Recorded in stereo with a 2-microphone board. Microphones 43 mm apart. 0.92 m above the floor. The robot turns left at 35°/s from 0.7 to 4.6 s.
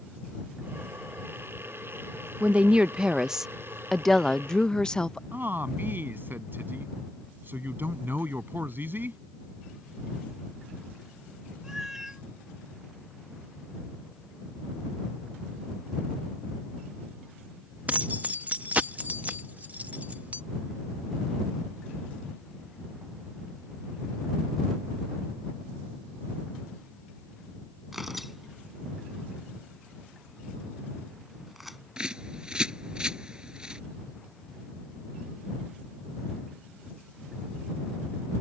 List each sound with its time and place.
2.4 s a woman speaking: 130° right; by 5.2 s 155° left
5.3 s a man speaking: 50° right (ahead or behind)
11.6 s a cat meowing: 10° right (ahead or behind)
17.9 s keys jangling: 35° right (ahead or behind)
27.9 s tearing paper: 5° right (ahead or behind)
32.0 s a bird: 20° right (ahead or behind)